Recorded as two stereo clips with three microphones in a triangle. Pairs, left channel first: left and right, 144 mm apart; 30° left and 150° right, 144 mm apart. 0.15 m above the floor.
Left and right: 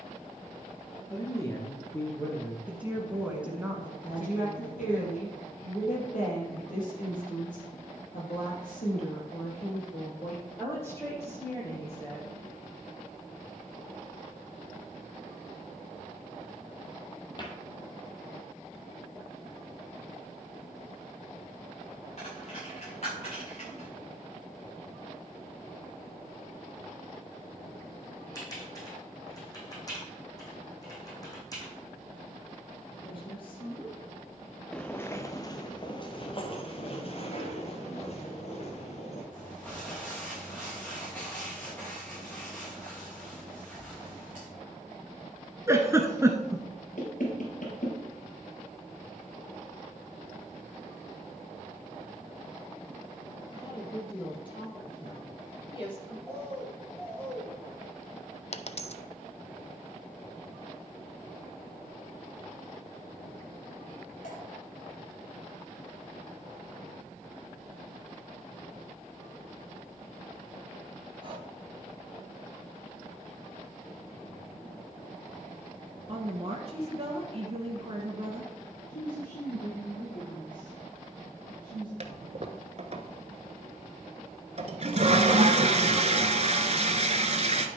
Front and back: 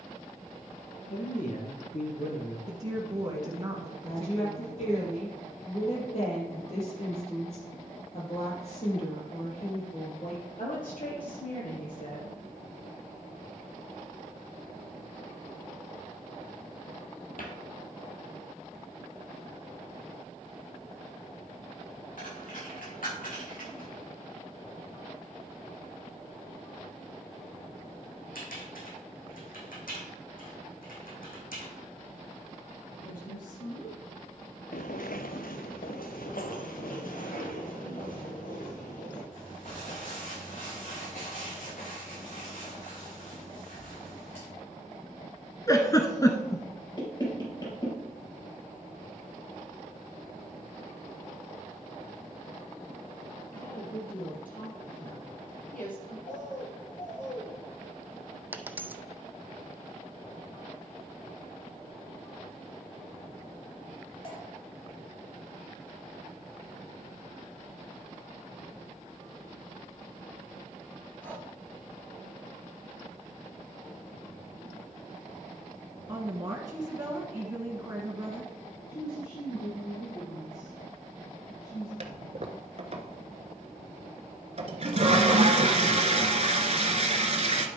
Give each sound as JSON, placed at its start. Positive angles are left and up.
{"t": 1.1, "sound": "a man speaking", "azimuth_deg": 25, "distance_m": 2.5}
{"t": 2.7, "sound": "a woman speaking", "azimuth_deg": -160, "distance_m": 1.5}
{"t": 4.1, "sound": "a woman speaking", "azimuth_deg": 65, "distance_m": 4.5}
{"t": 10.6, "sound": "a woman speaking", "azimuth_deg": 20, "distance_m": 3.5}
{"t": 17.4, "sound": "a cupboard door", "azimuth_deg": 35, "distance_m": 1.8}
{"t": 22.2, "sound": "a dropped coin", "azimuth_deg": 50, "distance_m": 5.0}
{"t": 28.4, "sound": "typing on a keyboard", "azimuth_deg": 25, "distance_m": 4.0}
{"t": 33.0, "sound": "a woman speaking", "azimuth_deg": 40, "distance_m": 5.0}
{"t": 34.7, "sound": "footsteps", "azimuth_deg": 5, "distance_m": 0.8}
{"t": 39.3, "sound": "crumpling", "azimuth_deg": 15, "distance_m": 4.5}
{"t": 45.7, "sound": "a giggle", "azimuth_deg": -25, "distance_m": 1.1}
{"t": 47.0, "sound": "knocking", "azimuth_deg": 85, "distance_m": 3.0}
{"t": 53.5, "sound": "a woman speaking", "azimuth_deg": 35, "distance_m": 3.5}
{"t": 56.3, "sound": "a bird", "azimuth_deg": 15, "distance_m": 2.5}
{"t": 58.5, "sound": "a dropped coin", "azimuth_deg": 135, "distance_m": 0.5}
{"t": 64.2, "sound": "dripping", "azimuth_deg": 80, "distance_m": 4.0}
{"t": 71.2, "sound": "breathing", "azimuth_deg": -45, "distance_m": 1.5}
{"t": 76.1, "sound": "a woman speaking", "azimuth_deg": -100, "distance_m": 1.4}
{"t": 78.9, "sound": "a woman speaking", "azimuth_deg": 75, "distance_m": 4.0}
{"t": 82.0, "sound": "a toilet flushing", "azimuth_deg": -120, "distance_m": 0.9}